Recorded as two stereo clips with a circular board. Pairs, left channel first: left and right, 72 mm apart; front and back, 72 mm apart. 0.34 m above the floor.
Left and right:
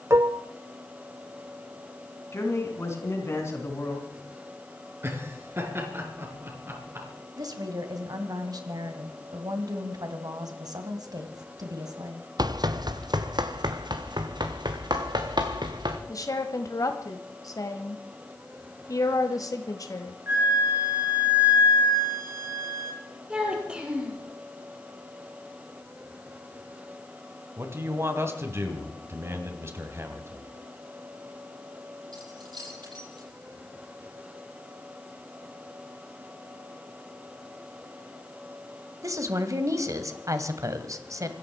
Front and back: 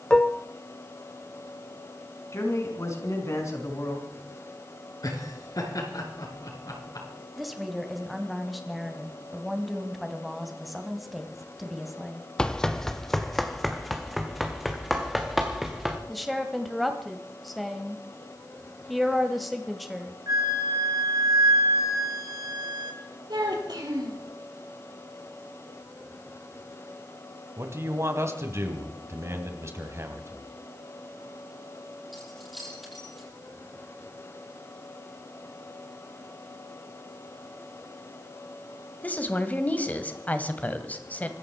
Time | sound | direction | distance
0.1 | dishes clattering | 75° right | 0.7 m
2.3 | a man speaking | 45° left | 4 m
5.0 | laughter | 35° right | 4.5 m
7.4 | a woman speaking | 90° right | 2.5 m
12.4 | running footsteps | 80° right | 0.8 m
16.1 | a woman speaking | 90° left | 1.6 m
20.3 | a flute | 150° right | 3 m
23.3 | a child speaking | 165° right | 5.5 m
27.6 | a man speaking | 135° right | 3 m
32.1 | keys jangling | 90° right | 8.5 m
39.0 | a woman speaking | 65° right | 1.7 m